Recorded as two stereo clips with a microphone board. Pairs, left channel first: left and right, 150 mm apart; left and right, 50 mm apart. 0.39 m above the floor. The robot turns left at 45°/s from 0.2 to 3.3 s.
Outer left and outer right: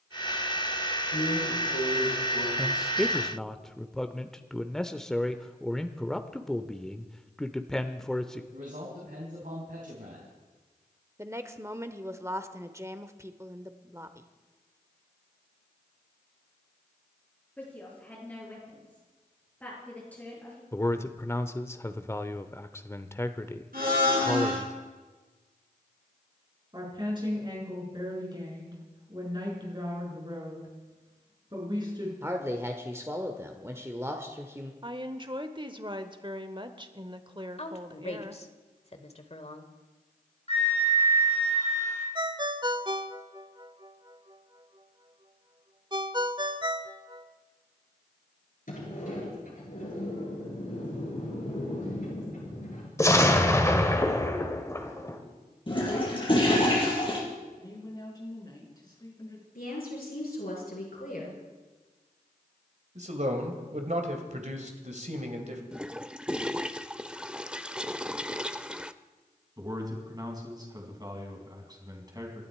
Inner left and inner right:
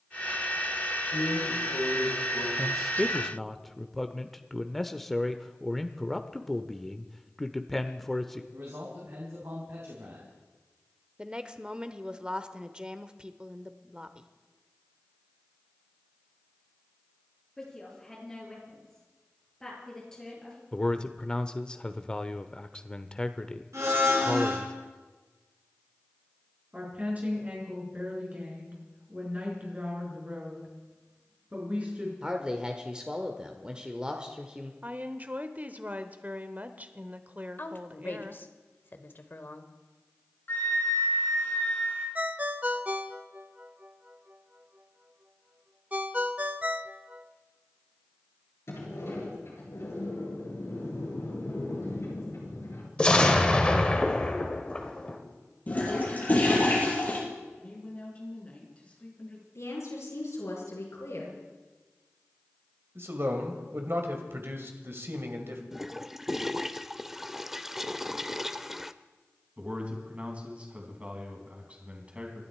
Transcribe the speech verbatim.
Food is what it is not repugnant to a necessary or incorruptible being to depend for its. The result depends upon Petrograd. The next moment he was lost in a jam of people in the lobby. The words it pronounces have the value of acts of integrity. Tolerance. Our panting ankle barely gained when night devoured the road, but we stood. Hardly had she swallowed them when she lost her human. I enjoyed these rides very much in the clear, cold air, Outrageous, said Mister Furlong. They went out in the night to sleep under. The answer seems to us to be clear. This alone would not have produced the seeming indifference. The words it pronounces have the value of acts of integrity.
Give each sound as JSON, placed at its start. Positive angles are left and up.
{"t": 1.1, "sound": "a drawer", "azimuth_deg": 105, "distance_m": 7.0}
{"t": 2.6, "sound": "a man speaking", "side_deg": -10, "distance_m": 0.8}
{"t": 8.5, "sound": "a man speaking", "side_deg": -65, "distance_m": 3.5}
{"t": 11.2, "sound": "a woman speaking", "side_deg": -20, "distance_m": 1.0}
{"t": 17.6, "sound": "a woman speaking", "side_deg": 10, "distance_m": 6.5}
{"t": 20.7, "sound": "a man speaking", "side_deg": 20, "distance_m": 0.8}
{"t": 23.7, "sound": "a blender", "side_deg": -80, "distance_m": 5.5}
{"t": 26.7, "sound": "a woman speaking", "side_deg": -30, "distance_m": 6.0}
{"t": 32.2, "sound": "a man speaking", "side_deg": -15, "distance_m": 1.2}
{"t": 34.8, "sound": "a woman speaking", "side_deg": -30, "distance_m": 1.1}
{"t": 37.6, "sound": "a woman speaking", "side_deg": 45, "distance_m": 1.3}
{"t": 40.5, "sound": "a flute", "side_deg": 40, "distance_m": 3.5}
{"t": 42.1, "sound": "a ringtone", "side_deg": -30, "distance_m": 0.8}
{"t": 48.7, "sound": "a sliding door", "side_deg": 60, "distance_m": 7.5}
{"t": 53.0, "sound": "an explosion", "side_deg": 20, "distance_m": 1.7}
{"t": 55.7, "sound": "a toilet flushing", "side_deg": 35, "distance_m": 5.5}
{"t": 57.6, "sound": "a woman speaking", "side_deg": 25, "distance_m": 5.5}
{"t": 59.5, "sound": "a woman speaking", "side_deg": 80, "distance_m": 7.0}
{"t": 63.0, "sound": "a man speaking", "side_deg": -50, "distance_m": 2.5}
{"t": 65.7, "sound": "a toilet flushing", "side_deg": -5, "distance_m": 0.5}
{"t": 69.6, "sound": "a man speaking", "side_deg": -25, "distance_m": 3.5}